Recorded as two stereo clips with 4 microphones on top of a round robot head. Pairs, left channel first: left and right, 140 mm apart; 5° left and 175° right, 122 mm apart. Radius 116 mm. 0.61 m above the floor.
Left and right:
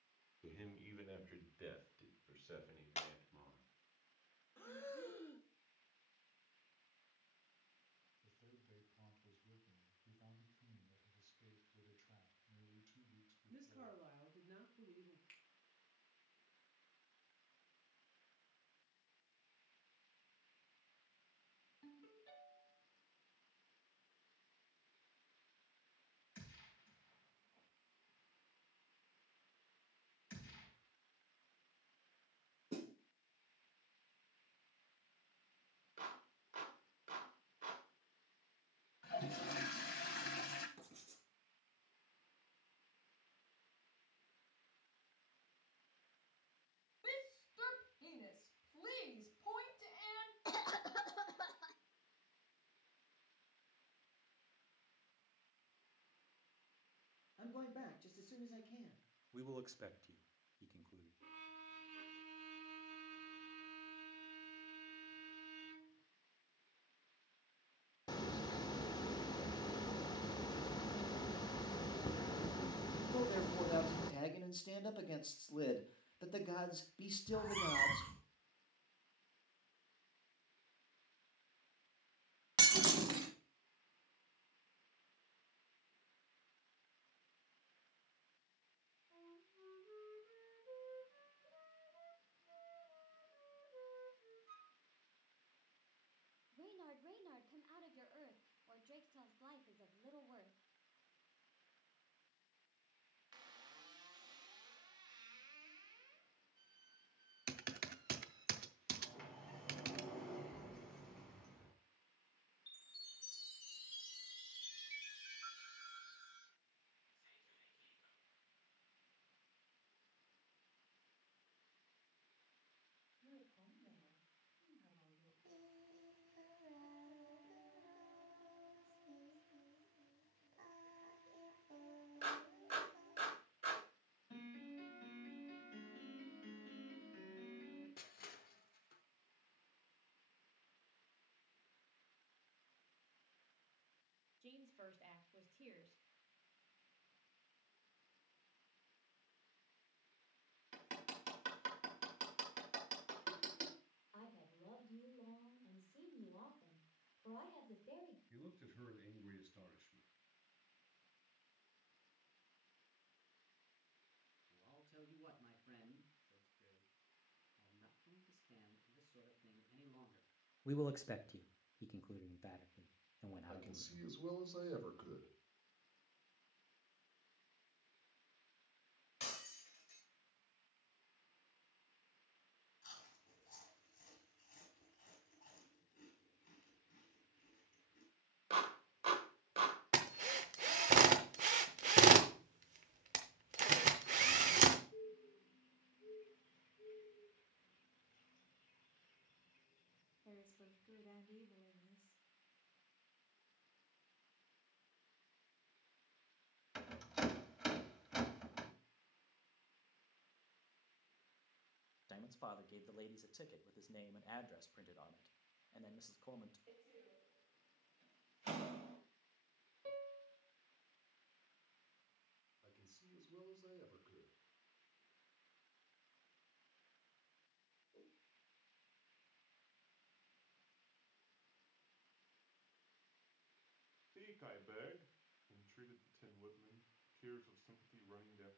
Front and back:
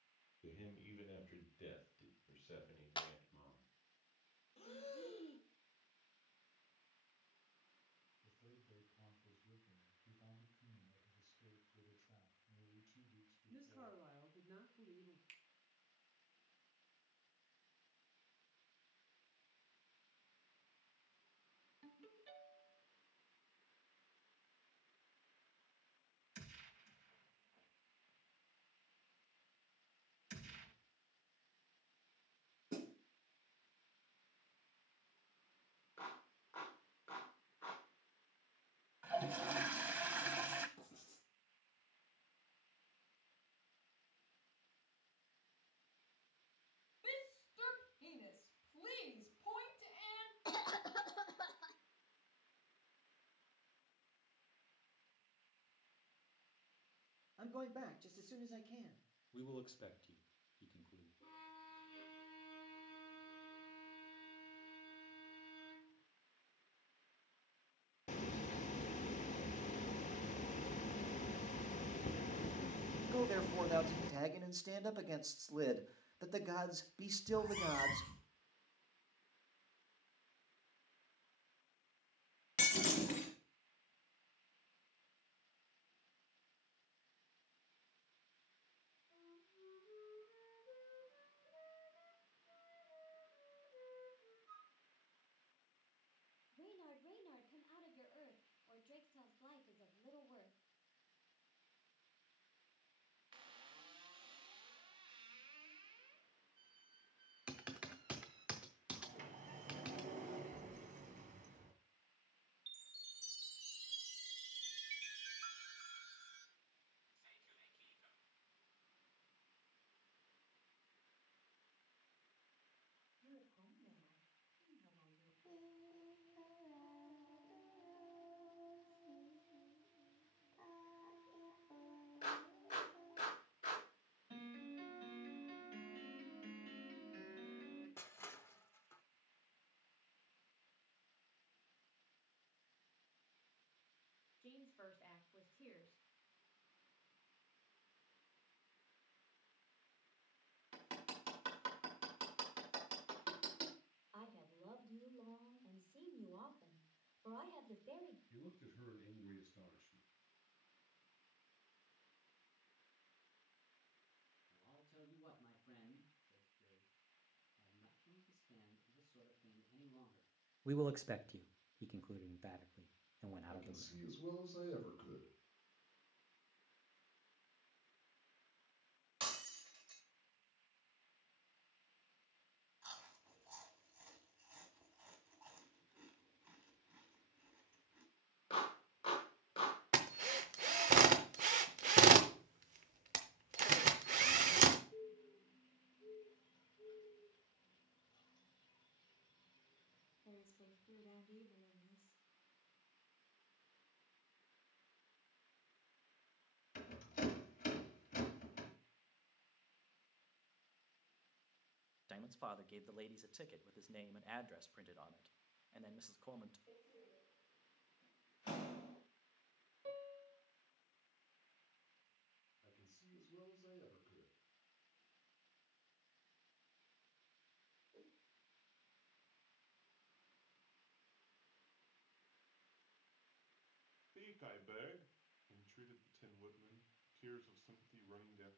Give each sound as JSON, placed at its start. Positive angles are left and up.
{"t": 0.4, "sound": "a man speaking", "azimuth_deg": 5, "distance_m": 2.5}
{"t": 3.0, "sound": "a clap", "azimuth_deg": 55, "distance_m": 1.0}
{"t": 4.6, "sound": "breathing", "azimuth_deg": 20, "distance_m": 1.1}
{"t": 8.2, "sound": "a man speaking", "azimuth_deg": -55, "distance_m": 4.5}
{"t": 13.5, "sound": "a woman speaking", "azimuth_deg": -100, "distance_m": 1.2}
{"t": 15.3, "sound": "a finger snap", "azimuth_deg": 170, "distance_m": 1.7}
{"t": 21.8, "sound": "a ringtone", "azimuth_deg": 160, "distance_m": 2.5}
{"t": 26.4, "sound": "a gunshot", "azimuth_deg": 165, "distance_m": 4.0}
{"t": 32.7, "sound": "a snare drum", "azimuth_deg": -145, "distance_m": 0.9}
{"t": 36.0, "sound": "a clap", "azimuth_deg": -65, "distance_m": 2.5}
{"t": 39.0, "sound": "a toilet flushing", "azimuth_deg": 115, "distance_m": 0.6}
{"t": 40.8, "sound": "writing", "azimuth_deg": -50, "distance_m": 3.5}
{"t": 47.0, "sound": "a shout", "azimuth_deg": 35, "distance_m": 1.4}
{"t": 50.5, "sound": "a cough", "azimuth_deg": 40, "distance_m": 0.7}
{"t": 57.4, "sound": "a man speaking", "azimuth_deg": 140, "distance_m": 1.6}
{"t": 59.3, "sound": "a man speaking", "azimuth_deg": -25, "distance_m": 1.0}
{"t": 61.2, "sound": "a violin", "azimuth_deg": -55, "distance_m": 1.1}
{"t": 68.1, "sound": "a hiss", "azimuth_deg": 30, "distance_m": 0.8}
{"t": 73.1, "sound": "a man speaking", "azimuth_deg": 135, "distance_m": 1.3}
{"t": 77.3, "sound": "a cat meowing", "azimuth_deg": 10, "distance_m": 1.9}
{"t": 82.6, "sound": "breaking glass", "azimuth_deg": -30, "distance_m": 1.7}
{"t": 89.1, "sound": "a flute", "azimuth_deg": -15, "distance_m": 5.0}
{"t": 94.5, "sound": "a flute", "azimuth_deg": -105, "distance_m": 1.0}
{"t": 96.5, "sound": "a woman speaking", "azimuth_deg": -35, "distance_m": 1.5}
{"t": 103.3, "sound": "a squeak", "azimuth_deg": -140, "distance_m": 0.7}
{"t": 107.5, "sound": "typing on a keyboard", "azimuth_deg": -90, "distance_m": 0.7}
{"t": 109.0, "sound": "a sliding door", "azimuth_deg": 175, "distance_m": 1.6}
{"t": 112.7, "sound": "a chime", "azimuth_deg": 155, "distance_m": 5.0}
{"t": 117.2, "sound": "whispering", "azimuth_deg": 145, "distance_m": 2.5}
{"t": 123.2, "sound": "a woman speaking", "azimuth_deg": 175, "distance_m": 5.0}
{"t": 125.4, "sound": "singing", "azimuth_deg": -75, "distance_m": 1.1}
{"t": 132.2, "sound": "a clap", "azimuth_deg": -45, "distance_m": 6.5}
{"t": 134.3, "sound": "a piano", "azimuth_deg": 145, "distance_m": 4.5}
{"t": 138.0, "sound": "crushing", "azimuth_deg": 80, "distance_m": 0.6}
{"t": 144.4, "sound": "a woman speaking", "azimuth_deg": -65, "distance_m": 1.9}
{"t": 150.7, "sound": "hammering", "azimuth_deg": -130, "distance_m": 1.8}
{"t": 154.1, "sound": "a woman speaking", "azimuth_deg": 145, "distance_m": 3.5}
{"t": 158.3, "sound": "a man speaking", "azimuth_deg": -10, "distance_m": 4.0}
{"t": 164.5, "sound": "a man speaking", "azimuth_deg": -50, "distance_m": 5.5}
{"t": 170.7, "sound": "a man speaking", "azimuth_deg": 140, "distance_m": 0.6}
{"t": 173.5, "sound": "a man speaking", "azimuth_deg": -35, "distance_m": 2.5}
{"t": 179.2, "sound": "breaking glass", "azimuth_deg": 140, "distance_m": 1.9}
{"t": 182.8, "sound": "chewing", "azimuth_deg": 115, "distance_m": 2.0}
{"t": 188.5, "sound": "a clap", "azimuth_deg": -45, "distance_m": 1.8}
{"t": 189.9, "sound": "a drill", "azimuth_deg": -135, "distance_m": 0.5}
{"t": 194.9, "sound": "a bird", "azimuth_deg": 60, "distance_m": 0.7}
{"t": 200.2, "sound": "a woman speaking", "azimuth_deg": 15, "distance_m": 1.6}
{"t": 206.8, "sound": "a rattle", "azimuth_deg": 0, "distance_m": 1.3}
{"t": 212.1, "sound": "a man speaking", "azimuth_deg": 110, "distance_m": 1.0}
{"t": 216.7, "sound": "a door slam", "azimuth_deg": -50, "distance_m": 2.5}
{"t": 219.8, "sound": "a piano", "azimuth_deg": -130, "distance_m": 1.1}
{"t": 222.6, "sound": "a man speaking", "azimuth_deg": -30, "distance_m": 6.0}
{"t": 227.9, "sound": "a whoosh", "azimuth_deg": 145, "distance_m": 3.5}
{"t": 234.2, "sound": "a man speaking", "azimuth_deg": -160, "distance_m": 1.7}